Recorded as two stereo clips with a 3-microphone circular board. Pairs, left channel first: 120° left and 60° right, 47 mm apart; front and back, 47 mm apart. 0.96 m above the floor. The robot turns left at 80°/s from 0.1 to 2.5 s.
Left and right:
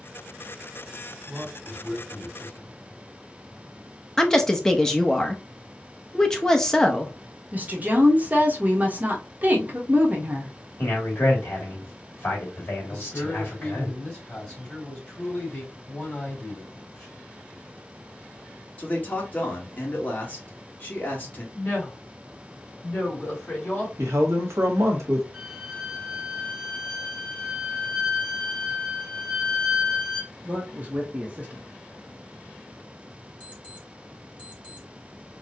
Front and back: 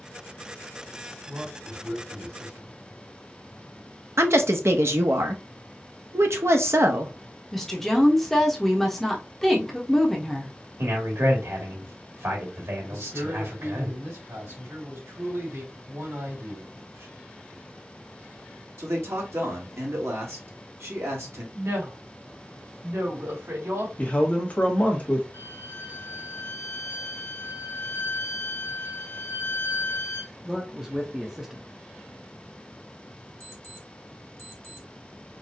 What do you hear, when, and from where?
1.2 s a man speaking: 105° right, 2 m; by 2.8 s 155° left, 2 m
4.2 s a woman speaking: 160° right, 0.7 m
7.5 s a woman speaking: 85° right, 1.0 m
10.8 s a man speaking: 165° left, 2 m
12.9 s a man speaking: straight behind, 2.5 m
18.8 s a man speaking: 175° left, 1.3 m
21.5 s a woman speaking: straight behind, 2 m
24.0 s a man speaking: 60° right, 1.2 m
25.3 s a violin: 20° left, 1.0 m
30.4 s a man speaking: 105° right, 0.7 m
33.4 s an alarm clock: 175° right, 2 m